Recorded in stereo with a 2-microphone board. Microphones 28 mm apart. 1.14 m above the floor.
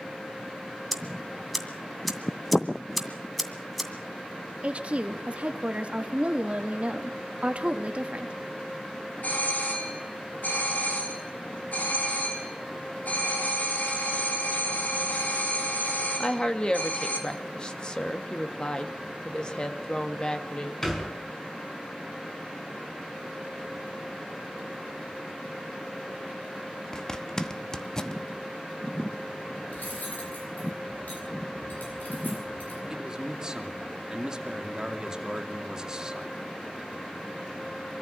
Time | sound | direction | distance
0.9 | ticking | 5° left (ahead or behind) | 2 m
4.6 | a woman speaking | 40° right (ahead or behind) | 1.4 m
9.2 | a doorbell | 70° left (ahead or behind) | 3.5 m
16.2 | a woman speaking | 35° left (ahead or behind) | 1.6 m
20.8 | a thud | 20° left (ahead or behind) | 5.5 m
26.9 | a zipper | 25° left (ahead or behind) | 1.0 m
29.7 | cutlery clinking | 90° left | 9 m
32.9 | a man speaking | 20° right (ahead or behind) | 2.5 m